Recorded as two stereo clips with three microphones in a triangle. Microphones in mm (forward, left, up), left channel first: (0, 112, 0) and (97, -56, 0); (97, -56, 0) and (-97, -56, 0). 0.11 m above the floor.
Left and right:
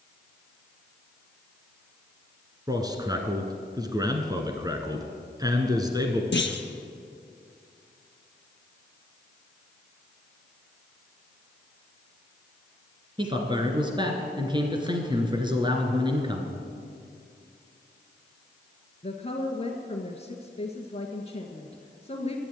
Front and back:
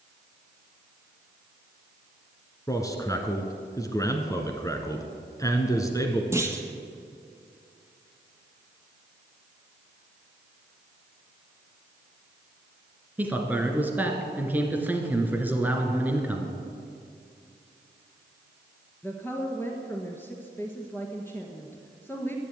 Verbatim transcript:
Frost crackled, his grandfather crackled, and as they both He thought Bernard was back and came to thank him for his allowing him an income. The color went from their six faces like enchantment. Some leaped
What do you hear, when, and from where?
2.7 s a man speaking: 40° right, 1.3 m
6.3 s a clunk: 105° left, 1.2 m
13.2 s a man speaking: 105° right, 1.7 m
19.0 s a woman speaking: 75° left, 1.5 m